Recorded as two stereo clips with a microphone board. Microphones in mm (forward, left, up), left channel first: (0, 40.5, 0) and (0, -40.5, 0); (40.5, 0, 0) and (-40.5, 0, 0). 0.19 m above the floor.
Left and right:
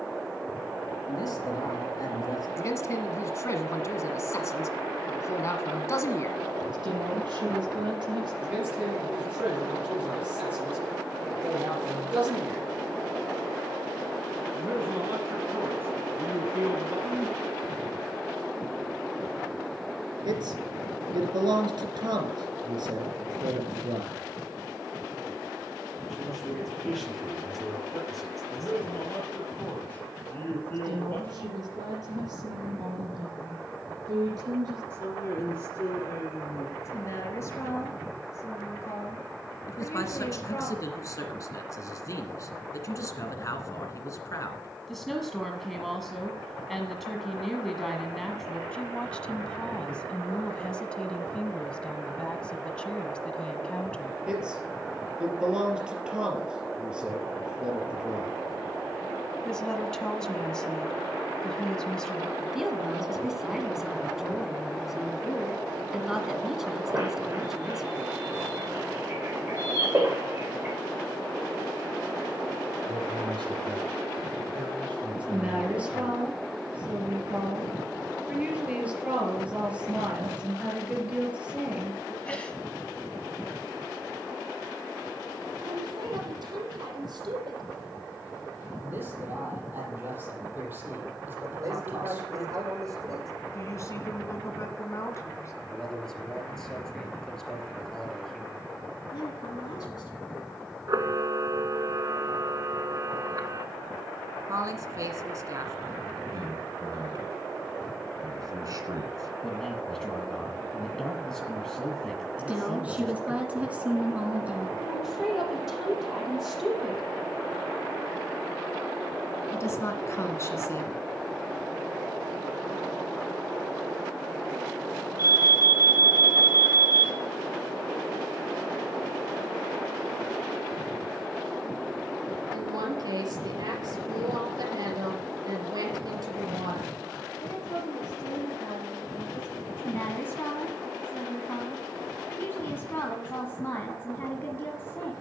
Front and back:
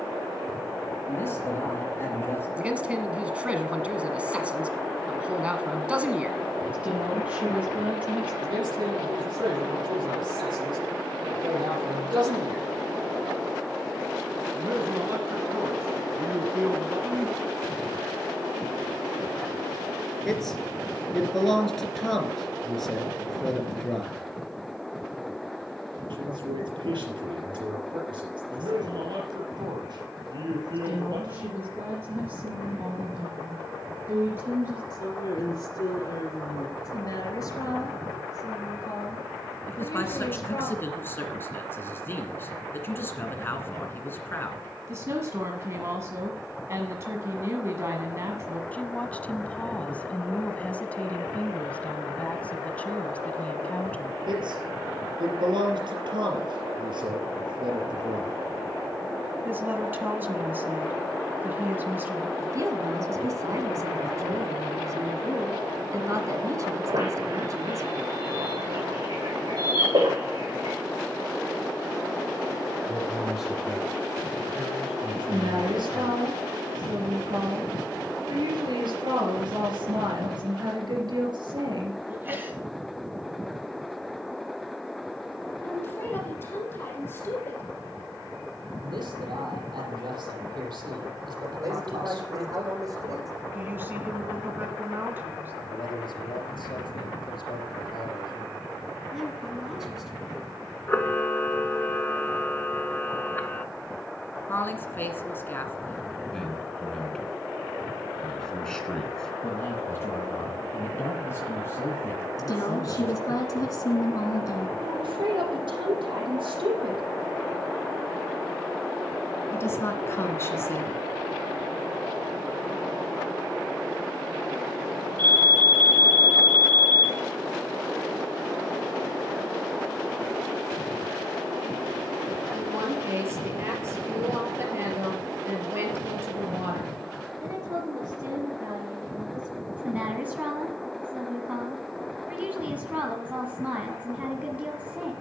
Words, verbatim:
This allowed Edinburgh against him and his treasure hunters and assassins that had hold out for a dozen years. Against him and his treasure hunters and assassins that hold out for a dozen years. Here's an electric torch. Do you feel the button? It's... it belongs to Tom, he said, before it was dry. She must wait patiently as there are purposes. Here's an electric torch. Do you feel the button? She was glad to have seen him all the time. He tended to and still urgent. Matters, Rob? Someone recalled. It was by such accidental circumstances as these that you discovered how far he was proud. The snowstorm came also, and the turkey nearly died in Nashville. She watched him pause and move hesitating fingers down the backs of the chairs that he encountered. It's, it belongs to Thomas, he said, before it was dry. This letter tells me, he said, that he is Mister Walker. He allows us beside himself with joy when he was in the room, and thought that we should discuss the congratulations. What news have you? Hers was the matter, Estralla? Sylvia called. For usually Estralla was all smiles and had a good deal to say. I'm afraid I'll be tongue-tied and stupid. This that I, Adam Jeffson, here see is but the place to find is out on the street. Do you see him look up at the mountains? The weather was warm and sultry when we first started from Colorado. Look, the mountains. Holly's face was ghastly. And louder. Her shrieks. The light was brought on, and the darkness grew so thick. Still, she was glad to have seen them all again. I'm afraid I'll be tongue-tied and stupid. He does not come, she said. In one case, the axe flew off the handle and went into the water. Then I told him what stealing his value would do. What's the matter, Estralla? Sylvia called. For usually Estralla was all smiles and had a good deal to say.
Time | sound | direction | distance
1.1 | a man speaking | 55° left | 3 m
2.6 | a man speaking | 115° left | 1.3 m
6.7 | a woman speaking | 110° right | 5.5 m
8.4 | a man speaking | 160° right | 4.5 m
14.5 | a man speaking | 140° right | 1.6 m
20.2 | a man speaking | 85° right | 2.5 m
26.1 | a man speaking | straight behind | 5 m
28.5 | a man speaking | 150° left | 4.5 m
30.7 | a woman speaking | 120° right | 3.5 m
34.9 | a woman speaking | 20° left | 4 m
36.8 | a woman speaking | 35° left | 3.5 m
39.7 | a man speaking | 55° left | 1.9 m
44.9 | a woman speaking | 175° left | 1.3 m
48.7 | a woman speaking | 35° left | 1.0 m
54.3 | a man speaking | 170° right | 4 m
59.5 | a woman speaking | 160° left | 1.2 m
62.4 | a woman speaking | 175° right | 1.9 m
66.9 | a squeak | 155° right | 5.5 m
72.9 | a man speaking | 95° right | 5.5 m
75.1 | a woman speaking | 165° right | 4 m
82.1 | a sneeze | 145° left | 1.3 m
85.6 | a woman speaking | 65° right | 5.5 m
88.8 | a man speaking | 155° right | 5.5 m
91.4 | a man speaking | 140° right | 7 m
93.5 | a woman speaking | 125° left | 2.5 m
95.7 | a man speaking | 5° left | 3.5 m
99.1 | a woman speaking | 100° left | 2.5 m
100.9 | a camera shutter | 60° right | 0.8 m
104.5 | a woman speaking | 60° right | 1.7 m
106.3 | a man speaking | 80° right | 2.5 m
109.4 | a man speaking | 10° left | 1.9 m
112.4 | a woman speaking | 25° right | 1.6 m
114.8 | a woman speaking | 175° right | 4.5 m
119.5 | a woman speaking | 45° left | 1.9 m
125.2 | an alarm | 65° left | 2.5 m
132.5 | a woman speaking | 125° right | 4.5 m
137.4 | a woman speaking | 135° left | 3.5 m
139.7 | a woman speaking | 125° left | 1.6 m